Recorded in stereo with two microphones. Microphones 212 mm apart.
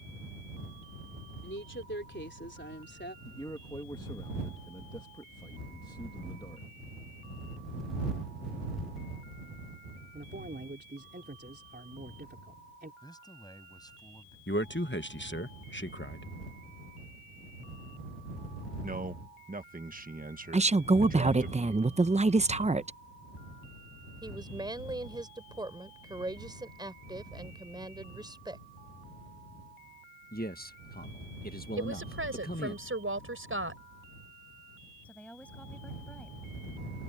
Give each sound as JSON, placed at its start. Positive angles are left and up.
{"t": 1.4, "sound": "a woman speaking", "side_deg": 65}
{"t": 3.2, "sound": "a man speaking", "side_deg": 20}
{"t": 10.1, "sound": "a man speaking", "side_deg": -50}
{"t": 13.0, "sound": "a man speaking", "side_deg": 20}
{"t": 14.5, "sound": "a man speaking", "side_deg": 60}
{"t": 18.8, "sound": "a man speaking", "side_deg": -40}
{"t": 20.5, "sound": "a woman speaking", "side_deg": -30}
{"t": 24.2, "sound": "a woman speaking", "side_deg": -20}
{"t": 30.3, "sound": "a man speaking", "side_deg": 45}
{"t": 31.8, "sound": "a woman speaking", "side_deg": -75}
{"t": 35.0, "sound": "a woman speaking", "side_deg": 5}